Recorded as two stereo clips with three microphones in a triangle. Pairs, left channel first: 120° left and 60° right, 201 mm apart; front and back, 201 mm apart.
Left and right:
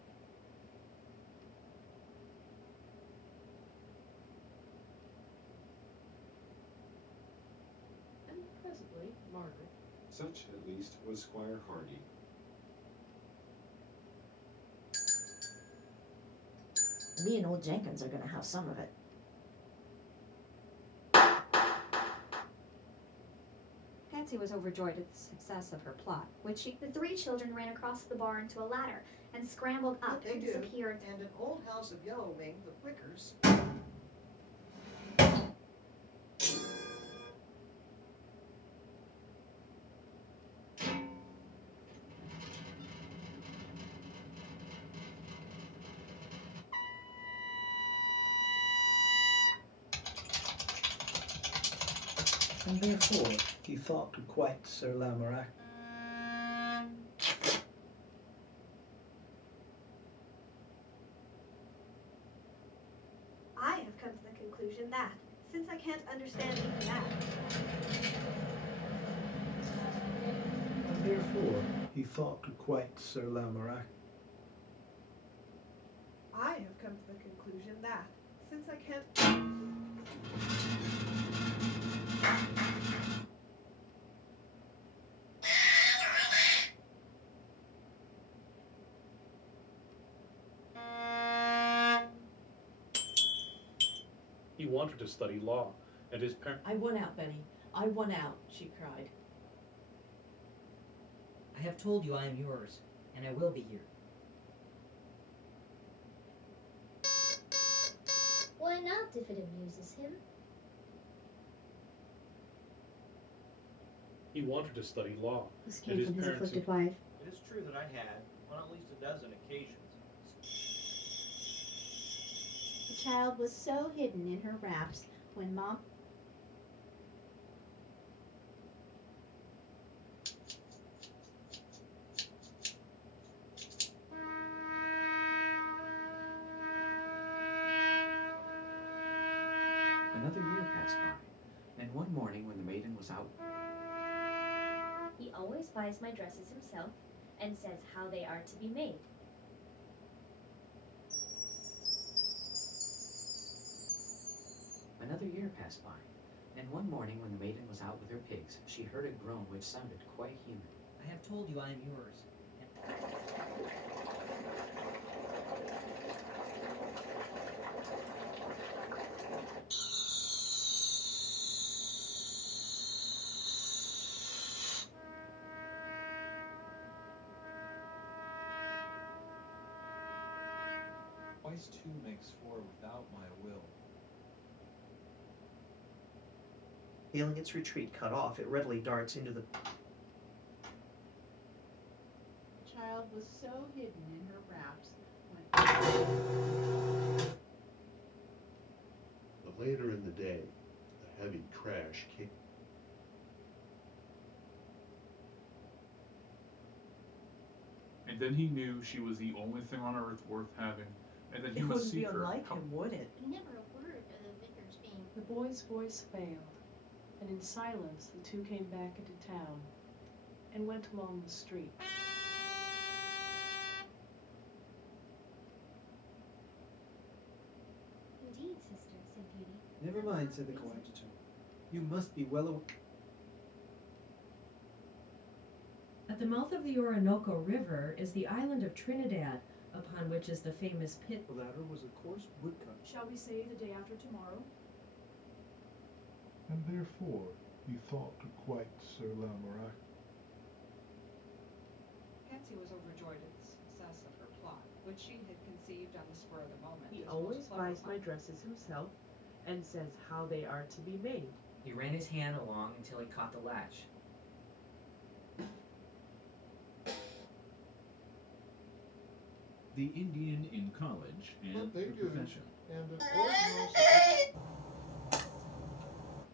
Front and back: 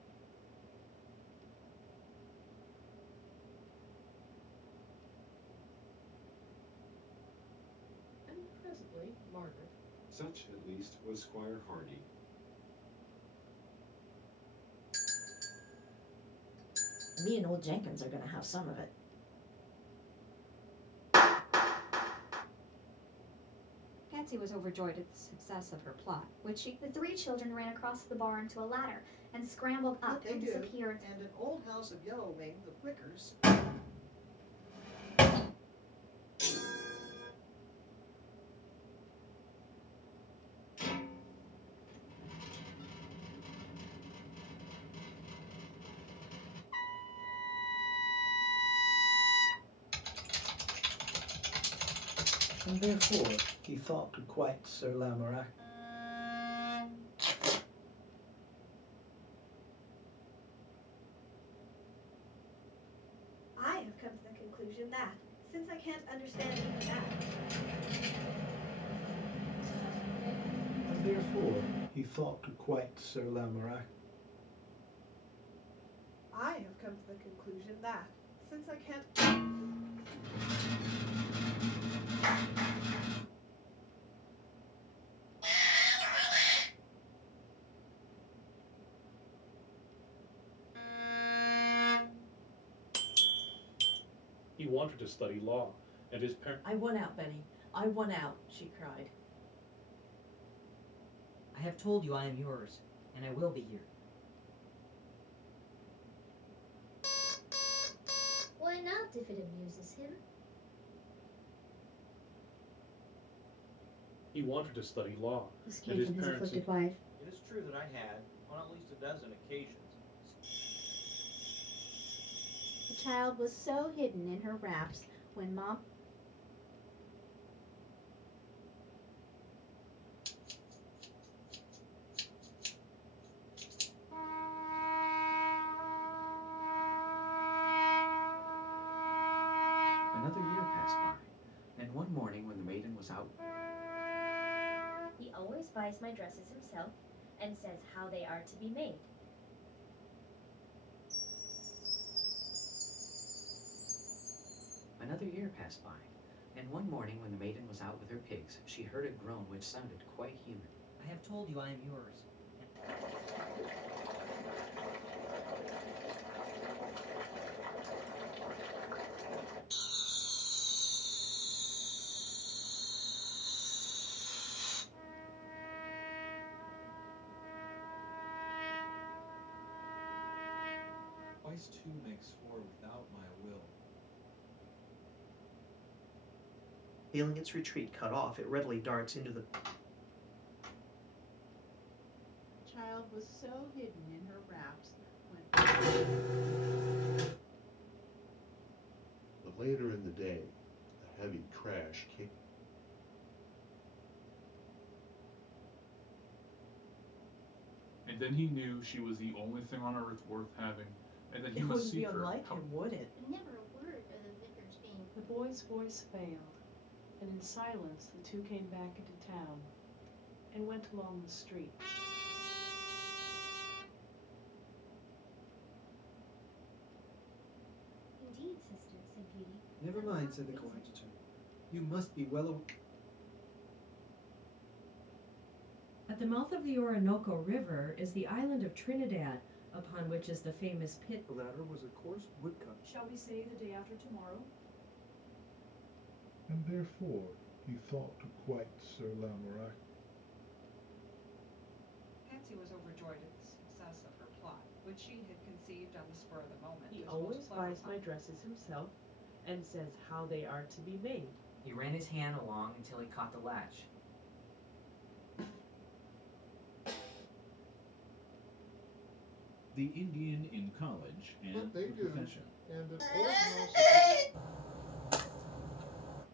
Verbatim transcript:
And presently, Margaret. Such, at least, was Squire Hardy. Me and old Jenkins are going to have some of it. Patsy was overjoyed at the success of her plot, which she... The three children ran across the barn to a ladder and scrambled up and disappeared. And an old house of Yellow Wing, the Flickers... And therefore he thought to quite Sir Lamorak. I have come to the conclusion that, since I can't understand even that... And therefore he thought to quite Sir Lamorak. I have come to the conclusion that, since I can't... He wanted to study law, and his parents... I won out, Benny. I won out, she cried. I have told you I am yours, and I will be here. Why not, if it amuses him? He wanted to study law. This came and his from his parents afflicted wife. It is true that I had, on at least a dozen occasions. The child was so hidden in her wraps when Mom... Another year passed by, and one morning when the maiden was out... He always buys my dresses himself and says how they are to be made. Another year passed by, and one morning when the maiden was out with her pigs, she heard a groan which sounded quite human. I have told you I am yours. Twice two makes four without my will. Feeling its retreat cut off, it readily darts into the... The child was so hidden in her wraps when... But later in the day, a heavy crash kicked... And then he knew she was the only thing on earth worth having, and that he must seek her. It wouldn't be unlike him, would it? Never a word of the vicar's being... The boy's voice failed. And in silence, the two came back into town and went along the street. Indeed, sister, said Beauty. Never mind, said the coadjutor. You must be well aware. At the mouth of the Orinoco River is the island of Trinidad, upon which is the famous pit. The latter was a coarse woodcut. Shall we say the day after tomorrow? And therefore he thought to quite Sir Lamorak. Patsy was overjoyed at the success of her plot, which she had conceived on the spur of the moment. He always buys my dresses himself and says how they are to be made. He ran his hand along until he caught the latch. The Indian in college and the profession. And an old house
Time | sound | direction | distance
8.3 | a woman speaking | 165° left | 1.6 m
10.1 | a man speaking | 130° left | 1.5 m
14.9 | a bell | 140° left | 1.3 m
17.2 | a woman speaking | 10° right | 0.8 m
21.1 | a clap | 135° left | 0.6 m
24.1 | a woman speaking | 160° left | 0.8 m
26.8 | a woman speaking | 40° left | 1.4 m
30.1 | a man speaking | 150° left | 1.8 m
33.4 | a door slam | 80° right | 1.0 m
36.4 | a chime | 35° right | 0.7 m
40.8 | a rattle | 30° right | 0.6 m
46.7 | a trumpet | 60° left | 0.9 m
49.9 | typing on a keyboard | 170° right | 0.9 m
52.6 | a man speaking | 125° left | 1.2 m
55.6 | a violin | 105° left | 1.1 m
57.2 | tape being pulled | 110° right | 0.6 m
63.6 | a woman speaking | 35° left | 1.4 m
66.3 | a dropped coin | 135° left | 1.5 m
70.9 | a man speaking | 135° right | 1.7 m
76.3 | a woman speaking | 95° left | 1.1 m
79.2 | a rattle | 30° left | 1.5 m
82.2 | a clap | 140° left | 1.7 m
85.4 | a shout | 135° left | 1.7 m
90.8 | a violin | 165° left | 0.9 m
92.9 | a bell | 70° right | 0.9 m
94.6 | a man speaking | 20° left | 1.0 m
96.6 | a woman speaking | 135° left | 1.2 m
101.5 | a man speaking | 55° right | 1.7 m
107.0 | an alarm clock | 80° left | 0.5 m
108.6 | a woman speaking | 170° left | 1.6 m
114.3 | a man speaking | 50° right | 0.9 m
115.7 | a woman speaking | straight behind | 0.7 m
117.2 | a man speaking | 130° left | 1.0 m
120.4 | a bell | 75° left | 0.9 m
122.9 | a woman speaking | 140° left | 0.9 m
124.8 | whispering | 85° left | 1.2 m
130.2 | scissors | 120° left | 1.3 m
134.1 | a trumpet | 50° right | 1.1 m
140.1 | a man speaking | 25° right | 0.7 m
143.4 | a trumpet | 80° left | 1.0 m
145.2 | a woman speaking | 65° left | 0.9 m
151.1 | a chime | 175° right | 1.0 m
155.0 | a man speaking | 90° right | 1.2 m
161.0 | a man speaking | 130° left | 1.8 m
162.8 | boiling | 130° right | 1.3 m
169.7 | laughter | 85° left | 1.1 m
174.9 | a trumpet | 75° left | 1.4 m
181.4 | a man speaking | 170° left | 1.7 m
187.1 | a man speaking | 90° right | 0.9 m
189.5 | a cupboard door | 135° left | 1.7 m
192.6 | a woman speaking | 45° right | 0.8 m
195.5 | a drill | 145° right | 1.3 m
199.4 | a man speaking | 35° right | 1.2 m
208.1 | a man speaking | 10° right | 0.8 m
211.6 | a woman speaking | 50° left | 0.9 m
213.2 | a woman speaking | 135° right | 1.2 m
215.2 | a woman speaking | 145° right | 1.2 m
221.8 | a trumpet | straight ahead | 1.4 m
228.2 | a woman speaking | 50° right | 1.6 m
229.8 | a man speaking | 5° left | 0.8 m
232.7 | a finger snap | 5° right | 0.7 m
236.1 | a woman speaking | 130° left | 1.9 m
241.3 | a man speaking | 115° left | 0.8 m
242.8 | a woman speaking | 175° left | 1.7 m
246.5 | a man speaking | 155° right | 1.6 m
252.2 | a woman speaking | 85° left | 1.6 m
256.9 | a woman speaking | 170° left | 0.8 m
261.6 | a man speaking | 130° left | 1.8 m
265.4 | a snare drum | 40° right | 1.4 m
266.9 | a snare drum | 50° right | 1.2 m
269.7 | a man speaking | 135° left | 1.8 m
271.5 | a man speaking | 135° left | 1.0 m
273.0 | a baby crying | 35° right | 0.8 m
274.3 | a splash | 115° right | 0.5 m